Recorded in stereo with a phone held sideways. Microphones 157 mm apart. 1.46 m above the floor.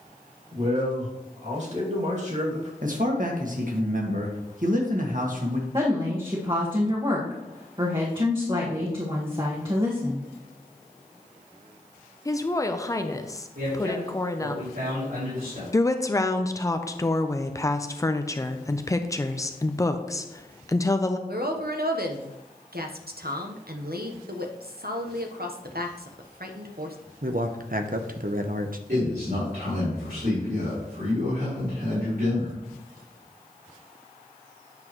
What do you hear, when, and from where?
0.5 s a man speaking: 50° right (ahead or behind), 2.5 m
2.8 s a man speaking: 60° right (ahead or behind), 1.6 m
5.7 s a woman speaking: 35° right (ahead or behind), 1.3 m
12.2 s a woman speaking: 20° left (ahead or behind), 0.6 m
13.6 s a man speaking: 80° right, 4 m
15.7 s a woman speaking: 20° left (ahead or behind), 0.5 m
21.3 s a woman speaking: 80° right, 1.0 m
27.2 s a man speaking: 65° right (ahead or behind), 0.7 m
28.9 s a man speaking: 85° right, 4 m